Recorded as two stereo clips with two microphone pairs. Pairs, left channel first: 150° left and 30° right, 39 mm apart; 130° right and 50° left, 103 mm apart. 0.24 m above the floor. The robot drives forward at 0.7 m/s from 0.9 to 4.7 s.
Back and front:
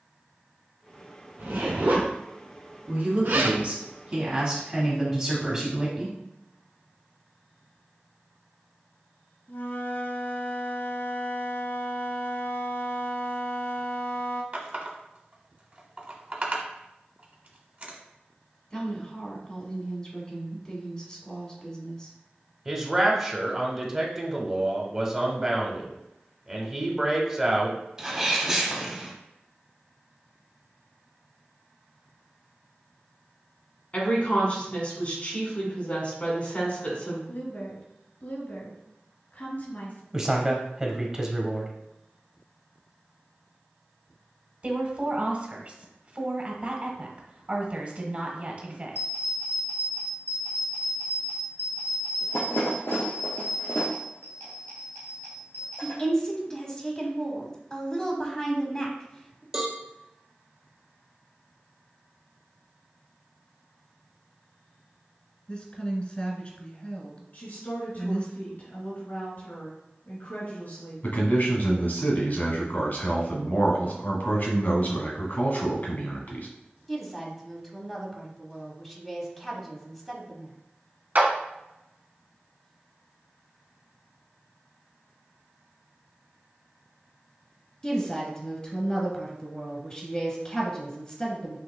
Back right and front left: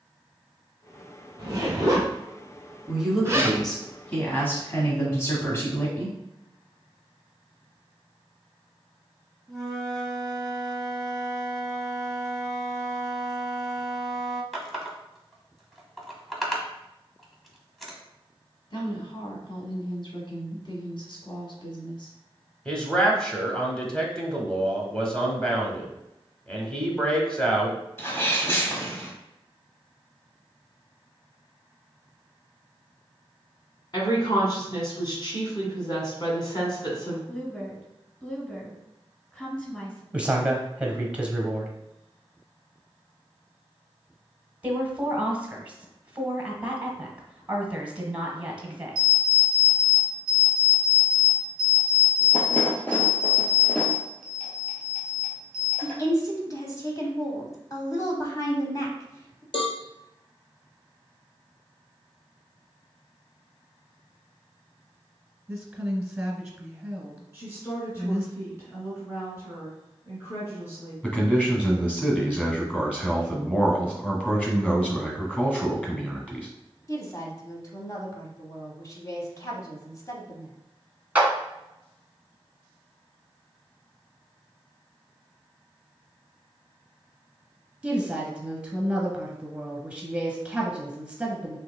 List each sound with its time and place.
1.4 s a zipper: 5° right, 2 m; by 3.6 s 15° right, 0.7 m
2.9 s a woman speaking: 30° right, 1.9 m; by 6.2 s 85° right, 1.3 m
9.5 s a flute: 145° left, 0.8 m
14.5 s a running tap: 40° right, 1.1 m
18.7 s a woman speaking: 140° right, 1.8 m
22.6 s a man speaking: 65° right, 1.0 m
28.0 s a sneeze: 85° right, 1.3 m
33.9 s a woman speaking: 160° right, 1.9 m
37.3 s a woman speaking: 160° left, 2 m
40.1 s a man speaking: 5° right, 1.0 m
44.6 s a woman speaking: 20° right, 1.3 m
49.0 s an alarm clock: 155° left, 2.5 m
55.8 s a woman speaking: 140° right, 1.2 m
59.5 s a cowbell: 105° right, 1.3 m
65.5 s a woman speaking: 125° left, 1.1 m
67.3 s a woman speaking: straight behind, 1.7 m
71.0 s a man speaking: 165° left, 1.8 m
76.9 s a woman speaking: 120° right, 1.1 m
81.2 s a clap: 20° right, 1.7 m
87.8 s a woman speaking: 110° left, 1.2 m